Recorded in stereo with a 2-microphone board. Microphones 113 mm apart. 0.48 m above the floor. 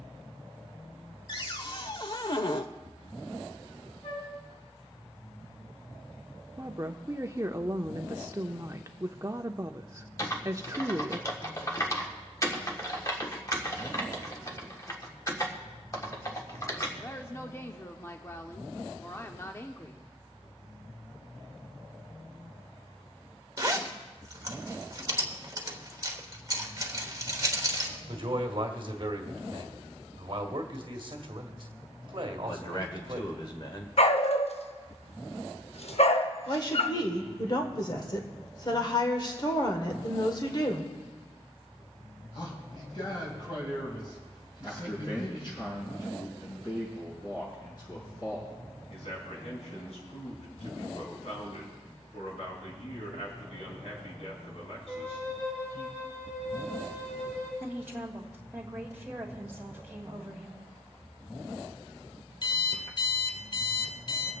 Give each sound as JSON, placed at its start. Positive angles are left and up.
{"t": 1.3, "sound": "a cupboard door", "side_deg": 45, "distance_m": 0.6}
{"t": 4.0, "sound": "a flute", "side_deg": 80, "distance_m": 5.0}
{"t": 6.6, "sound": "a woman speaking", "side_deg": -25, "distance_m": 0.7}
{"t": 10.2, "sound": "typing on a keyboard", "side_deg": 30, "distance_m": 1.4}
{"t": 17.0, "sound": "a woman speaking", "side_deg": 25, "distance_m": 0.7}
{"t": 23.6, "sound": "a zipper", "side_deg": -35, "distance_m": 1.3}
{"t": 28.1, "sound": "a man speaking", "side_deg": -50, "distance_m": 1.7}
{"t": 32.5, "sound": "a man speaking", "side_deg": 45, "distance_m": 1.7}
{"t": 34.0, "sound": "a dog barking", "side_deg": 65, "distance_m": 0.6}
{"t": 36.5, "sound": "a woman speaking", "side_deg": 40, "distance_m": 1.5}
{"t": 42.4, "sound": "a man speaking", "side_deg": 45, "distance_m": 3.5}
{"t": 44.6, "sound": "a man speaking", "side_deg": 45, "distance_m": 5.5}
{"t": 48.9, "sound": "a man speaking", "side_deg": 65, "distance_m": 5.0}
{"t": 54.9, "sound": "a flute", "side_deg": 20, "distance_m": 4.5}
{"t": 57.6, "sound": "a woman speaking", "side_deg": -20, "distance_m": 1.4}
{"t": 62.4, "sound": "an alarm clock", "side_deg": 45, "distance_m": 1.0}